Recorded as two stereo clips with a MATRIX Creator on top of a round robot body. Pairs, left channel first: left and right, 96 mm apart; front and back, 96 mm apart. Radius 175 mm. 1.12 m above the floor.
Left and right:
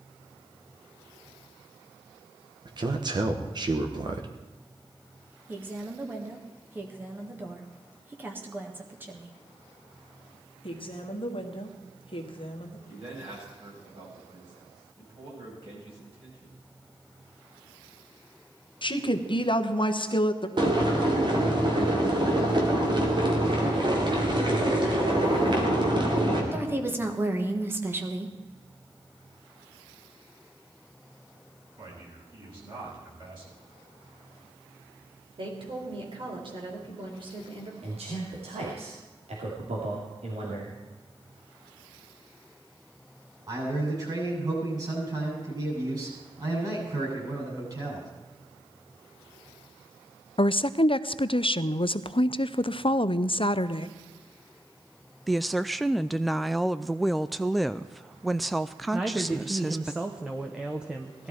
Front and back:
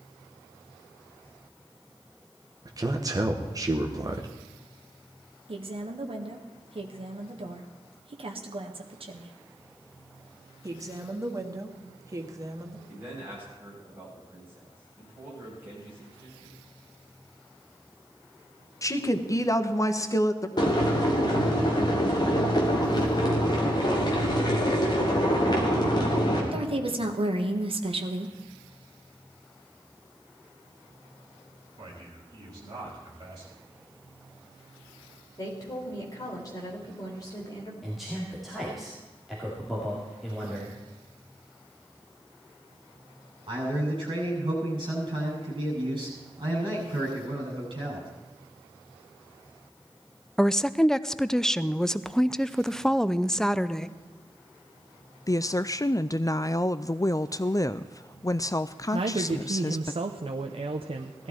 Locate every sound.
2.6 s a man speaking: 130° right, 1.3 m
5.5 s a woman speaking: 160° right, 1.6 m
10.6 s a woman speaking: 125° left, 1.8 m
12.9 s a man speaking: 110° right, 8.5 m
18.8 s a woman speaking: 55° left, 1.3 m
20.6 s boiling: 50° right, 2.5 m
26.5 s a woman speaking: 160° right, 1.5 m
31.8 s a man speaking: 130° right, 6 m
35.4 s a woman speaking: 55° right, 4 m
37.8 s a man speaking: 90° right, 2.5 m
43.5 s a man speaking: 140° right, 7 m
50.4 s a woman speaking: 85° left, 0.7 m
55.3 s a woman speaking: straight ahead, 0.6 m
58.9 s a woman speaking: 170° right, 0.9 m